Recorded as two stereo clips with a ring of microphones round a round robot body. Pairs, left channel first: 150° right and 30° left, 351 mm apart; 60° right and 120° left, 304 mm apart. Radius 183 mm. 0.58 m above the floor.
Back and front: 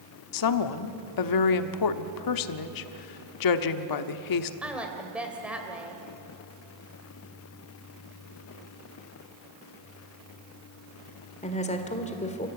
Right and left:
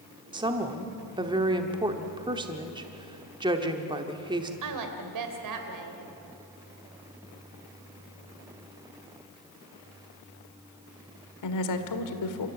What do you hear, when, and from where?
0.3 s a woman speaking: 165° right, 1.1 m
4.6 s a woman speaking: 115° left, 3 m
11.4 s a woman speaking: 80° right, 1.8 m